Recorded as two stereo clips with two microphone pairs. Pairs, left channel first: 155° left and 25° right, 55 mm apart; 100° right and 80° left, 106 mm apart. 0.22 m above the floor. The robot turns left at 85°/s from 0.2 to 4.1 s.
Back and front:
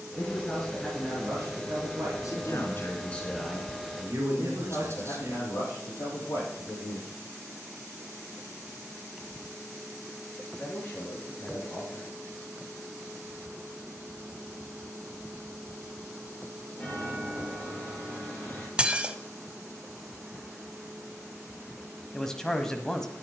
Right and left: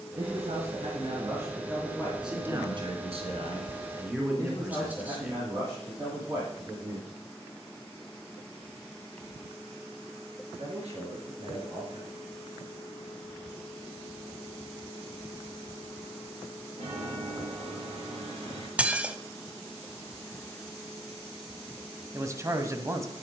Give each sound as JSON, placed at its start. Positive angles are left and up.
{"t": 0.2, "sound": "a man speaking", "azimuth_deg": 120, "distance_m": 3.5}
{"t": 2.2, "sound": "a man speaking", "azimuth_deg": 165, "distance_m": 2.5}
{"t": 4.4, "sound": "a man speaking", "azimuth_deg": 140, "distance_m": 6.0}
{"t": 10.6, "sound": "a man speaking", "azimuth_deg": 95, "distance_m": 4.5}
{"t": 16.8, "sound": "a chime", "azimuth_deg": 85, "distance_m": 4.5}
{"t": 18.8, "sound": "dishes clattering", "azimuth_deg": 15, "distance_m": 0.7}
{"t": 22.1, "sound": "a man speaking", "azimuth_deg": 85, "distance_m": 1.1}